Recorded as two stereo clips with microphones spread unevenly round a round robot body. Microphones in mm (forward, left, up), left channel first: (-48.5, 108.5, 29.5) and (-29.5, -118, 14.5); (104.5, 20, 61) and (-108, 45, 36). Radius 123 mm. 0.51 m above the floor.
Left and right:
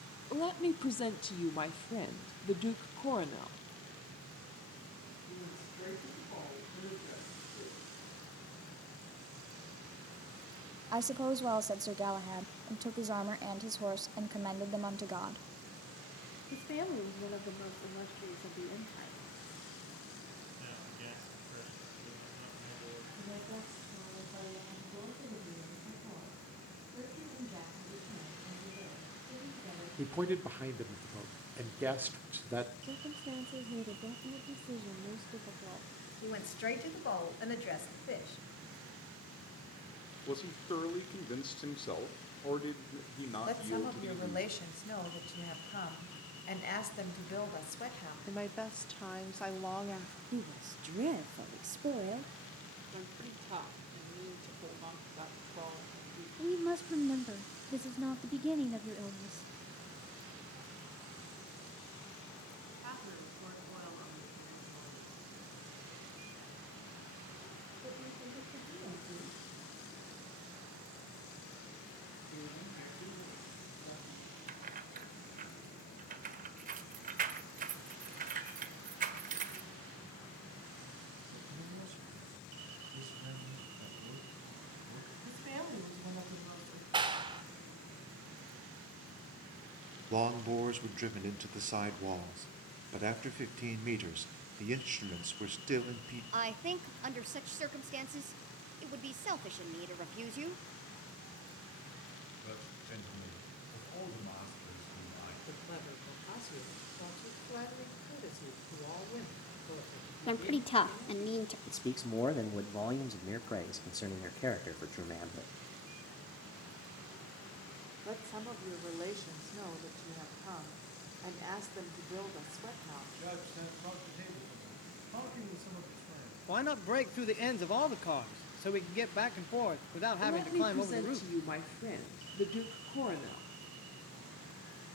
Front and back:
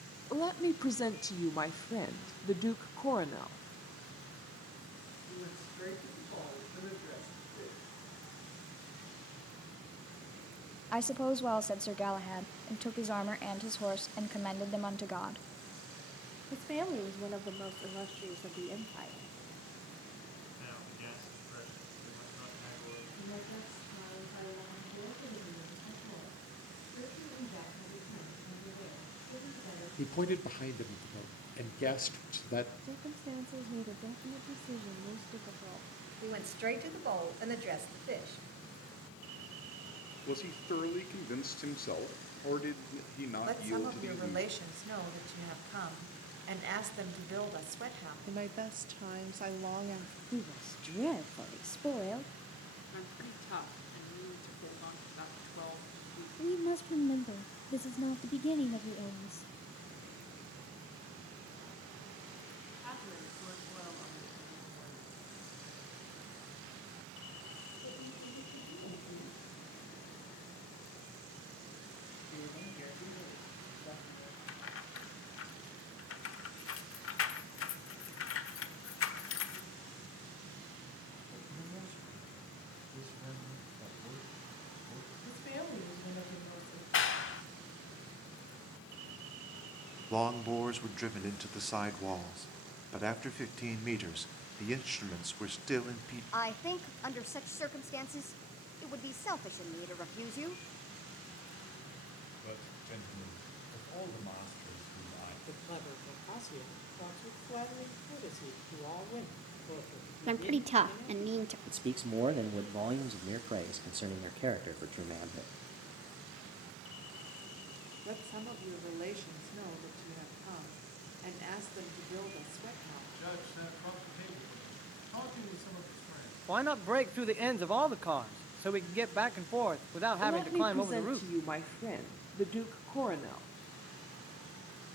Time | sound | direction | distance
0.3 | a woman speaking | 60° left | 0.7 m
5.3 | a woman speaking | 30° left | 4.5 m
10.9 | a woman speaking | 105° right | 0.7 m
16.5 | a woman speaking | 90° left | 1.5 m
20.6 | a man speaking | 25° right | 5.5 m
23.1 | a woman speaking | 5° right | 8.5 m
24.7 | a woman speaking | 10° right | 4.5 m
30.0 | a man speaking | 15° right | 1.4 m
32.8 | a woman speaking | 140° right | 0.9 m
36.2 | a woman speaking | 135° left | 3 m
40.3 | a man speaking | 30° left | 1.6 m
43.5 | a woman speaking | 145° left | 3 m
48.2 | a woman speaking | 175° right | 1.1 m
50.3 | a woman speaking | 100° right | 1.0 m
52.9 | a woman speaking | 25° right | 2 m
56.4 | a woman speaking | 15° right | 0.9 m
62.8 | a woman speaking | 95° right | 5 m
67.8 | a woman speaking | 15° right | 3 m
72.3 | a man speaking | 50° left | 9 m
74.5 | keys jangling | 30° right | 1.3 m
81.3 | a man speaking | 105° right | 3 m
85.2 | a woman speaking | 55° right | 4 m
86.9 | a clap | 20° right | 1.5 m
90.1 | a man speaking | 105° right | 1.6 m
96.3 | a woman speaking | 85° right | 0.8 m
102.4 | a man speaking | 45° left | 3.5 m
105.5 | a man speaking | 50° left | 2.5 m
110.3 | a woman speaking | 155° left | 1.0 m
111.7 | a man speaking | 165° left | 1.2 m
118.0 | a woman speaking | 155° right | 1.7 m
123.2 | a man speaking | 30° right | 4.5 m
126.5 | a man speaking | 110° left | 0.7 m
130.2 | a woman speaking | 80° left | 1.4 m